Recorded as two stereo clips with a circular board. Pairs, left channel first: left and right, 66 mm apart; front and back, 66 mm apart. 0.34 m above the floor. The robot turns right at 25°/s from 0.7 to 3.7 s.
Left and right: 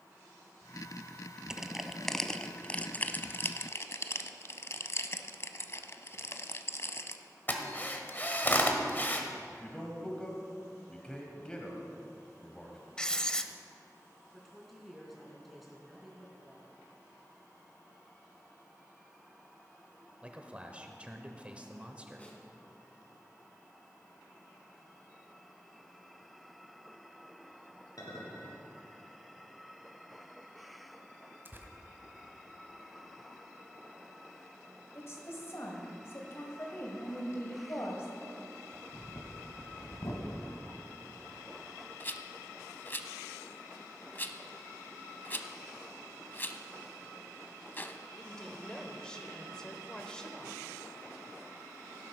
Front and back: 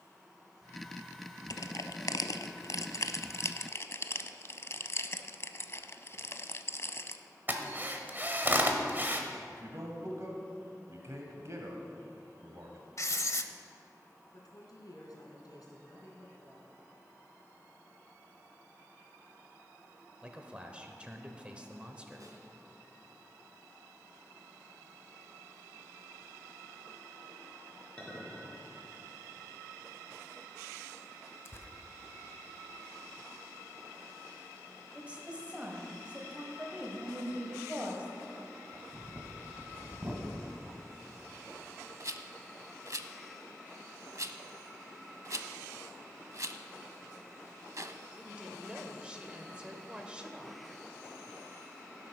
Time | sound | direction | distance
1.5 | crushing | 10° right | 0.6 m
7.5 | a drill | 135° left | 1.3 m
9.5 | a man speaking | 160° left | 1.6 m
13.0 | writing | 15° left | 0.7 m
14.3 | a woman speaking | straight ahead | 3.5 m
20.2 | a man speaking | 130° right | 0.9 m
22.2 | a snare drum | 160° left | 2.5 m
28.0 | a clink | 70° left | 4 m
31.4 | tearing paper | 40° right | 1.2 m
35.0 | a woman speaking | 115° left | 1.6 m
38.7 | breathing | 115° left | 1.6 m
42.0 | a rattle | 150° left | 0.6 m
48.2 | a woman speaking | 145° left | 1.2 m